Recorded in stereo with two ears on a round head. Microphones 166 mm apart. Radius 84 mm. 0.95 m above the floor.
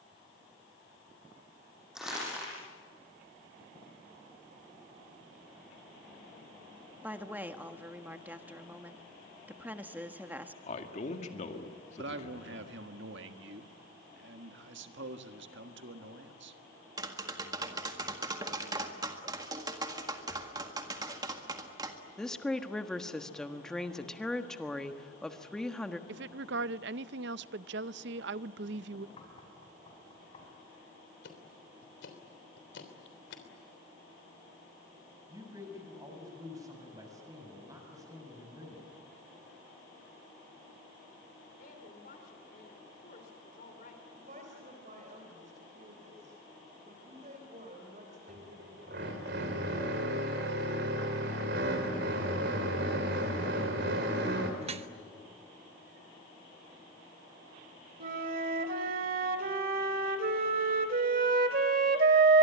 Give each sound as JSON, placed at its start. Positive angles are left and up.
{"t": 1.9, "sound": "crumpling", "side_deg": -5, "distance_m": 9.0}
{"t": 7.0, "sound": "a woman speaking", "side_deg": -10, "distance_m": 1.5}
{"t": 10.7, "sound": "a man speaking", "side_deg": 40, "distance_m": 2.0}
{"t": 12.0, "sound": "a man speaking", "side_deg": -70, "distance_m": 1.6}
{"t": 17.0, "sound": "tapping", "side_deg": -20, "distance_m": 1.7}
{"t": 22.2, "sound": "a woman speaking", "side_deg": 5, "distance_m": 1.4}
{"t": 26.1, "sound": "a woman speaking", "side_deg": -60, "distance_m": 0.5}
{"t": 29.2, "sound": "knocking", "side_deg": 30, "distance_m": 6.0}
{"t": 31.2, "sound": "ticking", "side_deg": 70, "distance_m": 3.5}
{"t": 35.3, "sound": "a man speaking", "side_deg": -20, "distance_m": 6.0}
{"t": 41.6, "sound": "a woman speaking", "side_deg": 45, "distance_m": 3.5}
{"t": 44.1, "sound": "a woman speaking", "side_deg": -40, "distance_m": 4.0}
{"t": 48.3, "sound": "a drill", "side_deg": -60, "distance_m": 3.5}
{"t": 54.6, "sound": "dripping", "side_deg": -35, "distance_m": 0.9}
{"t": 58.0, "sound": "a flute", "side_deg": -50, "distance_m": 1.3}